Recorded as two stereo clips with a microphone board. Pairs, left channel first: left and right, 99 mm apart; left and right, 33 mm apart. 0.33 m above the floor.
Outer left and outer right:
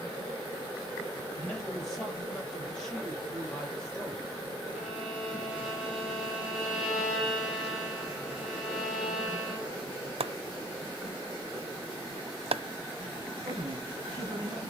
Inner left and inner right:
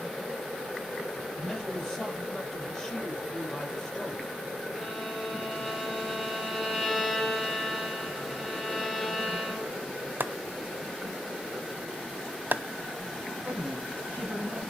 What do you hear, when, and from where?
1.3 s a man speaking: 5° left (ahead or behind), 7 m
4.7 s a violin: 5° right (ahead or behind), 7.5 m
10.2 s chopping: 80° right, 0.6 m
13.4 s a man speaking: 65° right (ahead or behind), 3 m